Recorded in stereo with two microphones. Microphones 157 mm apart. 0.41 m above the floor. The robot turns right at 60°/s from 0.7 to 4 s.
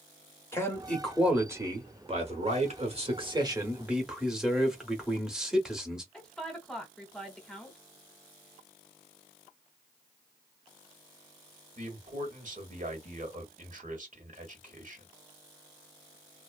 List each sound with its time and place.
0.5 s a man speaking: 155° left, 1.2 m; by 6.0 s 5° right, 1.2 m
6.1 s a woman speaking: 5° left (ahead or behind), 1.1 m
11.8 s a man speaking: 55° right (ahead or behind), 1.4 m